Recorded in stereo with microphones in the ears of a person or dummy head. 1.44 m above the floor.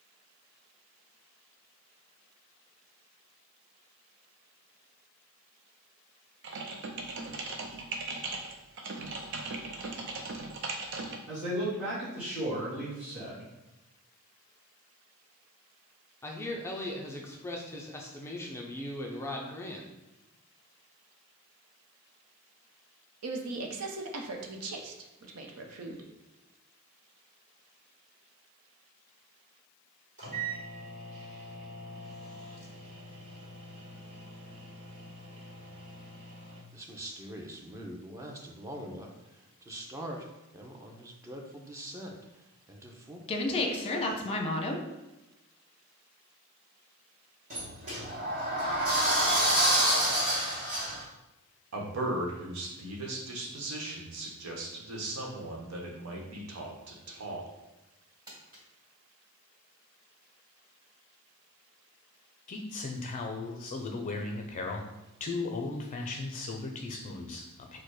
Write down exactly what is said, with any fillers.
As they looked back at the shore, Leif said, I hear Elliot has expressed his estimation of you and Rod Grant. It was the excessive effort to be chaste which made her a prude. This mysterious mood lasted long enough to start him on his dreadful descent and to fall. Give and take, sir. That's my motto. A bird whose thievish disposition suggested to someone that it might be taught to talk. Sheets and towels, a little wearing apparel, two old-fashioned silver teaspoons, a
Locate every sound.
6.4 s typing on a keyboard: 55° right (ahead or behind), 0.6 m
11.3 s a man speaking: 5° right (ahead or behind), 1.3 m
16.2 s a man speaking: 15° left (ahead or behind), 0.6 m
23.2 s a woman speaking: 85° right, 0.8 m
30.2 s a microwave: 40° right (ahead or behind), 2 m
36.7 s a man speaking: 10° right (ahead or behind), 0.6 m
43.3 s a woman speaking: 30° left (ahead or behind), 0.7 m
47.5 s a sliding door: 35° right (ahead or behind), 1.1 m
51.7 s a man speaking: 75° right (ahead or behind), 1.0 m
58.3 s crumpling: 20° right (ahead or behind), 1.9 m
62.5 s a man speaking: 40° left (ahead or behind), 0.6 m